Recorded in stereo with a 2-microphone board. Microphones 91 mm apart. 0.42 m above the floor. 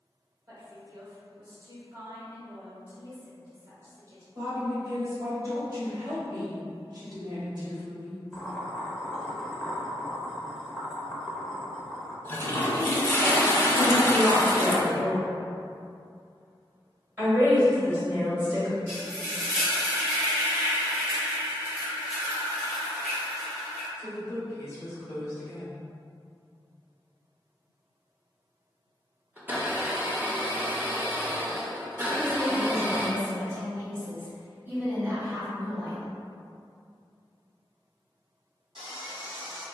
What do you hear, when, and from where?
0.5 s a woman speaking: 35° right (ahead or behind), 1.2 m
4.3 s a woman speaking: 45° right (ahead or behind), 1.8 m
8.3 s boiling: 5° left (ahead or behind), 0.7 m
12.2 s a toilet flushing: 30° left (ahead or behind), 0.5 m
13.8 s a woman speaking: 20° right (ahead or behind), 1.9 m
18.9 s frying: 15° right (ahead or behind), 1.5 m
24.0 s a woman speaking: 35° left (ahead or behind), 1.7 m
29.4 s a blender: 20° right (ahead or behind), 0.5 m
32.1 s a woman speaking: 25° right (ahead or behind), 1.6 m
38.8 s sawing: 65° right (ahead or behind), 1.7 m